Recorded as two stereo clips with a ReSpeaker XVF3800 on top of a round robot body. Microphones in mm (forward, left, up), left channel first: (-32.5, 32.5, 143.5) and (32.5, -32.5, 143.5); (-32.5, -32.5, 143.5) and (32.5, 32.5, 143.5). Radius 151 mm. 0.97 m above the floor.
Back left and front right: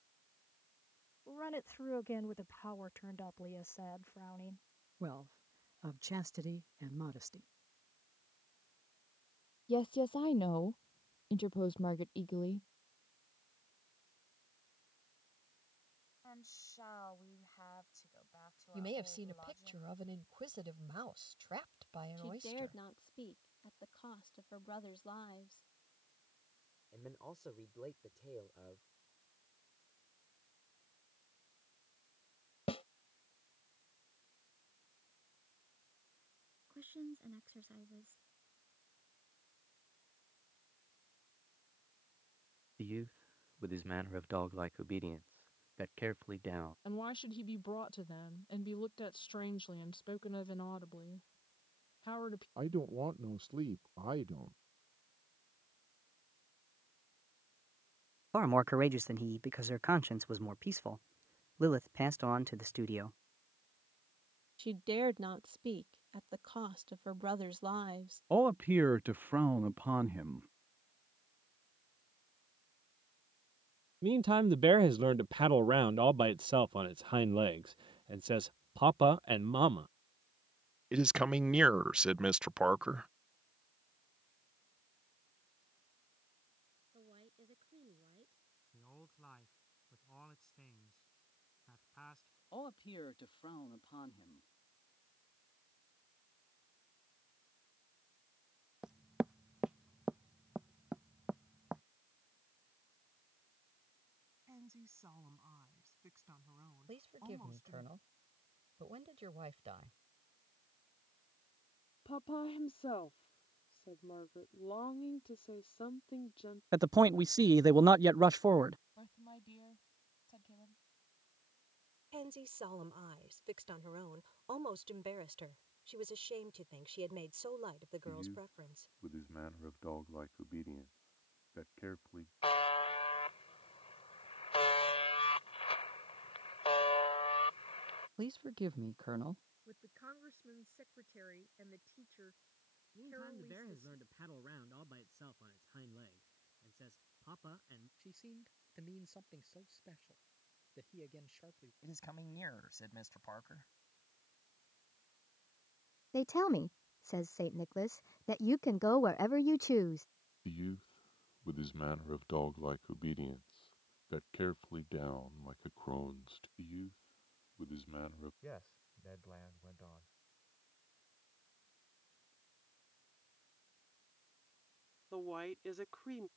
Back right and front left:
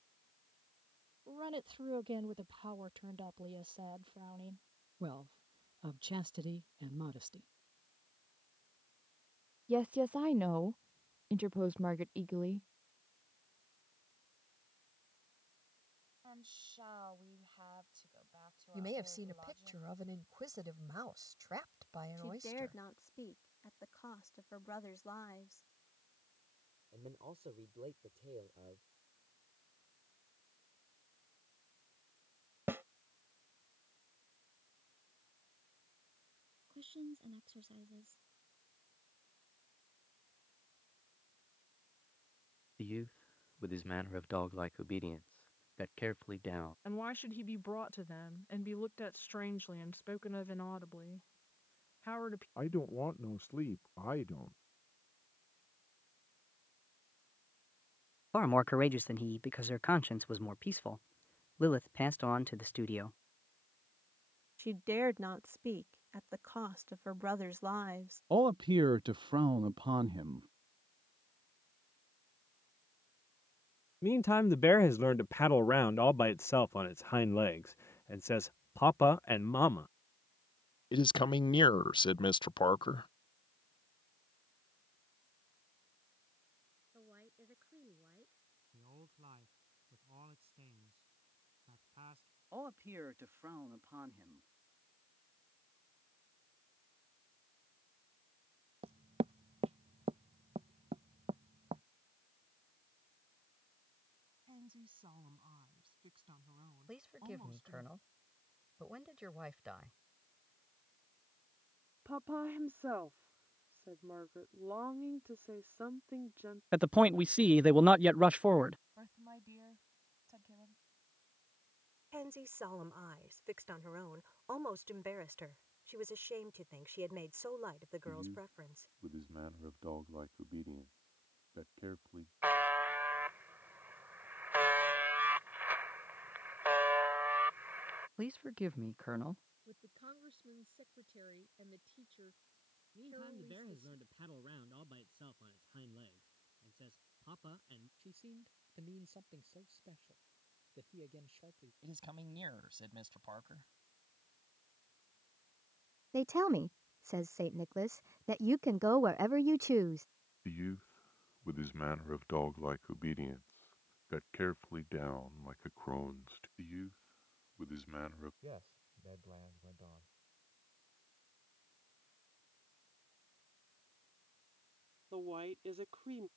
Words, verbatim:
Run it through again with the power turned up, Leah said, frowning. Well, of chastity and modesty. Yes, yes, I know, interposed Margaret eagerly. And shall we have to go back to our You may have seen a picture of an inquisitive mouse trapped by an oyster. She dared not speak at the cost of her brothers' lives. And then also we'd like the tale of... Questions and exercises. The youth, with his manner of dog-like obedience, got carefully down. And why should he be brought to them, and be looked at strangely and spoken of inaudibly? Howard ap- I don't want no sleep, I don't. Far more courageous than he, because her conscience was more peaceful, Lilith passed on to the studio. She dared not speak at the cost of her brothers' lives. All appear to frown upon him. Meantime, the bear has learned to paddle around all by itself on its hind legs, and says, Papa and Mama. It is coming nearer, said Mister Parker. The white is a creamy white. The old life, with all its stains, hath passed. All appear to frown upon him. Pansy's solemn eyes fixed on her own. Please forgive me, Colonel, but when did your wife die? Papa himself, said Margaret, longing to say something gentle. At the point we see, they will not yet rush forward. Bertha, my dear, said Caleb. Pansy's solemn eyes, fixed on her own, almost embarrassed her. She was ashamed to think she had made so light of the girl's the youth, preference. With his manner of dog-like obedience, that carefully... Please forgive me, Colonel. With the congressman's secretary and the teacher... Meantime, the bear has learned to paddle around all by itself on its hind legs, and says, Papa, and... She seemed to mean something so special that he again sharply... It is coming nearer, said Mister Parker. They tell me, says Saint Nicholas, that you can go wherever you choose. The youth, with his manner of dog-like obedience, got carefully down like a crone's. The youth, with his manner of... Yes, Ned Land went on. The white is a cream.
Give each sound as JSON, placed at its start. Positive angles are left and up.
{"t": 1.3, "sound": "a woman speaking", "azimuth_deg": 70}
{"t": 5.0, "sound": "a man speaking", "azimuth_deg": 10}
{"t": 9.7, "sound": "a woman speaking", "azimuth_deg": 120}
{"t": 16.2, "sound": "a woman speaking", "azimuth_deg": 80}
{"t": 18.7, "sound": "a woman speaking", "azimuth_deg": -5}
{"t": 22.2, "sound": "a woman speaking", "azimuth_deg": 170}
{"t": 26.9, "sound": "a man speaking", "azimuth_deg": 50}
{"t": 32.7, "sound": "a snare drum", "azimuth_deg": 115}
{"t": 36.7, "sound": "a woman speaking", "azimuth_deg": 25}
{"t": 42.8, "sound": "a man speaking", "azimuth_deg": -85}
{"t": 46.9, "sound": "a woman speaking", "azimuth_deg": 155}
{"t": 52.6, "sound": "a man speaking", "azimuth_deg": -70}
{"t": 58.3, "sound": "a man speaking", "azimuth_deg": -85}
{"t": 64.6, "sound": "a woman speaking", "azimuth_deg": -20}
{"t": 68.3, "sound": "a man speaking", "azimuth_deg": 25}
{"t": 74.0, "sound": "a man speaking", "azimuth_deg": -75}
{"t": 80.9, "sound": "a man speaking", "azimuth_deg": -125}
{"t": 86.9, "sound": "a woman speaking", "azimuth_deg": -25}
{"t": 88.7, "sound": "a man speaking", "azimuth_deg": 50}
{"t": 92.5, "sound": "a man speaking", "azimuth_deg": 110}
{"t": 98.8, "sound": "knocking", "azimuth_deg": 40}
{"t": 104.5, "sound": "a woman speaking", "azimuth_deg": 15}
{"t": 106.9, "sound": "a man speaking", "azimuth_deg": -35}
{"t": 112.0, "sound": "a woman speaking", "azimuth_deg": 115}
{"t": 116.7, "sound": "a man speaking", "azimuth_deg": -25}
{"t": 119.0, "sound": "a woman speaking", "azimuth_deg": 105}
{"t": 122.1, "sound": "a woman speaking", "azimuth_deg": -20}
{"t": 128.1, "sound": "a man speaking", "azimuth_deg": 70}
{"t": 132.4, "sound": "a buzzer", "azimuth_deg": 115}
{"t": 138.2, "sound": "a man speaking", "azimuth_deg": -30}
{"t": 139.7, "sound": "a woman speaking", "azimuth_deg": 20}
{"t": 142.9, "sound": "a man speaking", "azimuth_deg": 15}
{"t": 148.0, "sound": "a man speaking", "azimuth_deg": 40}
{"t": 151.8, "sound": "a man speaking", "azimuth_deg": 80}
{"t": 156.1, "sound": "a woman speaking", "azimuth_deg": 90}
{"t": 160.4, "sound": "a man speaking", "azimuth_deg": 155}
{"t": 166.6, "sound": "a man speaking", "azimuth_deg": 140}
{"t": 168.4, "sound": "a man speaking", "azimuth_deg": 55}
{"t": 175.1, "sound": "a woman speaking", "azimuth_deg": 45}